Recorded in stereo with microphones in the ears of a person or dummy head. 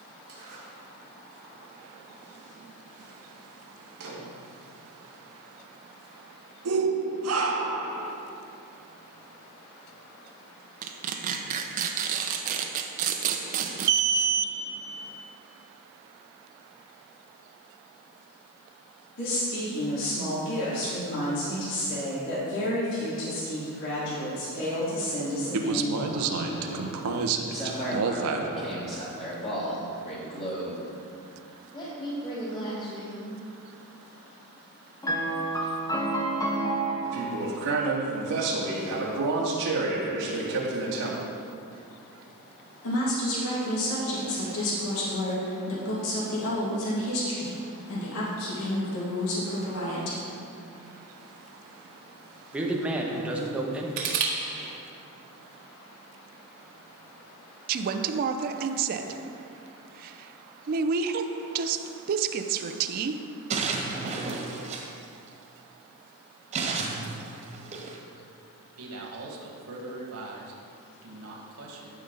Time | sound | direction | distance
0.3 | a zipper | 55° right (ahead or behind) | 2.5 m
6.7 | a shout | 80° right | 1.4 m
10.8 | tearing paper | 40° right (ahead or behind) | 0.7 m
13.9 | an alarm | 50° right (ahead or behind) | 0.8 m
19.2 | a woman speaking | 70° left (ahead or behind) | 3 m
25.5 | a man speaking | 80° right | 1.1 m
27.5 | a man speaking | 30° left (ahead or behind) | 2.5 m
31.7 | a woman speaking | 25° left (ahead or behind) | 2.5 m
35.0 | a piano | 20° left (ahead or behind) | 1.1 m
37.0 | a man speaking | 65° right (ahead or behind) | 2.5 m
42.8 | a woman speaking | 75° left (ahead or behind) | 2.5 m
52.5 | a man speaking | 5° right (ahead or behind) | 1.1 m
54.0 | crushing | 50° right (ahead or behind) | 1.5 m
57.7 | a woman speaking | 50° right (ahead or behind) | 0.7 m
63.5 | a splash | 35° right (ahead or behind) | 1.5 m
68.8 | a man speaking | 80° right | 2 m